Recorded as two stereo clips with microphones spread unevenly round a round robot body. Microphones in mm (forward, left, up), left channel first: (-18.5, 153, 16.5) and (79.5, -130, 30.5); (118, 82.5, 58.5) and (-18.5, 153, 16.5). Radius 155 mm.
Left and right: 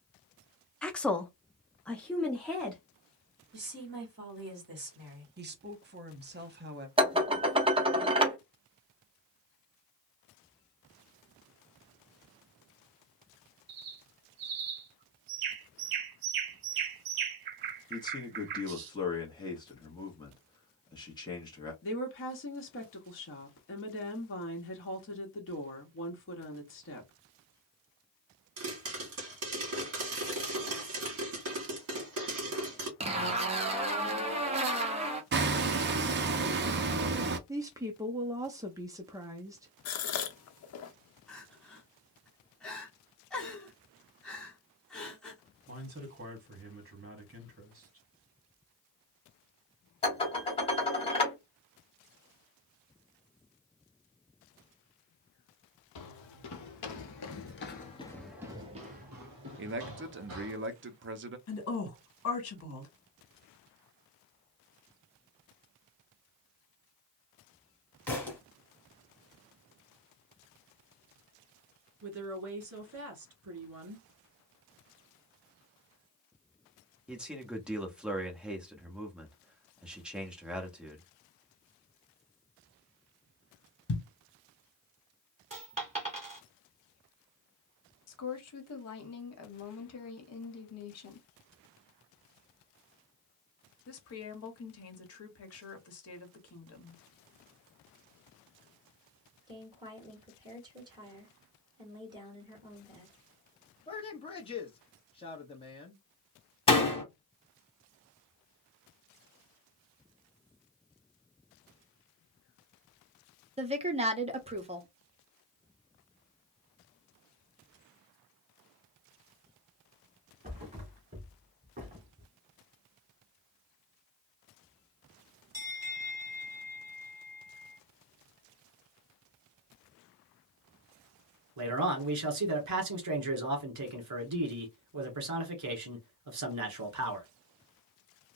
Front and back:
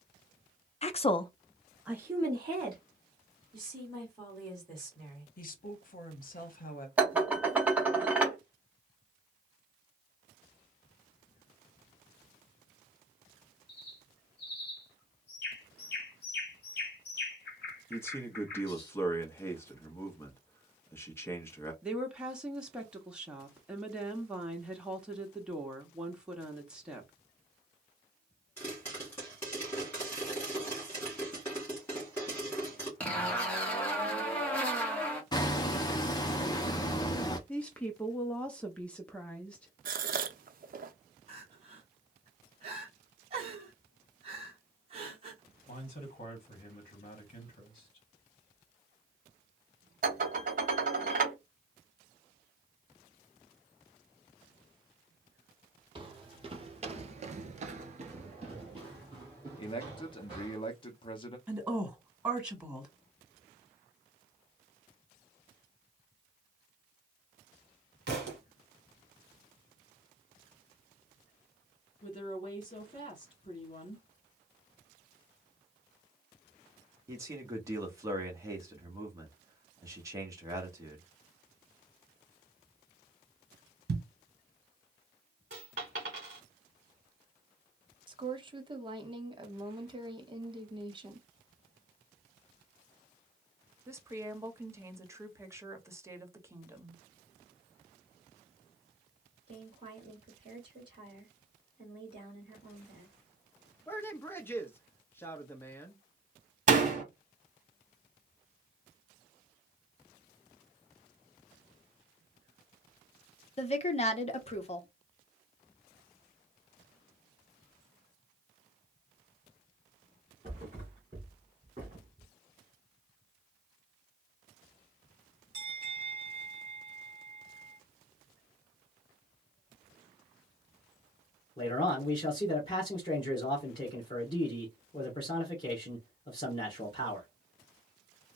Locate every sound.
0.8 s a woman speaking: 25° left, 0.7 m; by 2.8 s 165° right, 1.0 m
3.5 s a woman speaking: 125° right, 1.6 m
5.4 s a woman speaking: 30° right, 1.0 m
7.0 s dishes clattering: 140° right, 0.5 m
13.7 s a bird: 70° right, 0.8 m
17.9 s a man speaking: 65° left, 0.9 m
21.8 s a woman speaking: 85° left, 1.1 m
28.6 s a pop: 115° right, 1.9 m
33.0 s a zipper: 125° right, 0.9 m
35.3 s hammering: 100° right, 0.6 m
37.5 s a woman speaking: 140° right, 0.5 m
39.9 s a gasp: 150° left, 0.7 m
41.3 s crying: 165° right, 1.0 m
45.7 s a man speaking: 40° right, 1.2 m
50.0 s dishes clattering: straight behind, 1.2 m
56.0 s footsteps: 90° left, 1.3 m; by 60.6 s 115° right, 1.7 m
59.6 s a man speaking: 90° right, 0.6 m
61.5 s a woman speaking: 85° left, 1.8 m
68.1 s a thud: 165° right, 1.1 m
72.0 s a woman speaking: 100° right, 1.7 m
77.1 s a man speaking: 160° right, 0.8 m
83.9 s a thud: 165° left, 1.1 m
85.5 s a dropped coin: 140° right, 1.8 m
88.1 s a woman speaking: 115° left, 1.2 m
93.9 s a woman speaking: 100° left, 1.2 m
99.5 s a woman speaking: 150° right, 1.7 m
103.9 s a man speaking: 65° left, 0.9 m
106.7 s a door slam: straight behind, 1.3 m
113.6 s a woman speaking: 25° right, 0.8 m
120.4 s a thud: 140° right, 1.8 m
125.5 s a bell: 150° right, 1.6 m
131.6 s a man speaking: 105° right, 1.6 m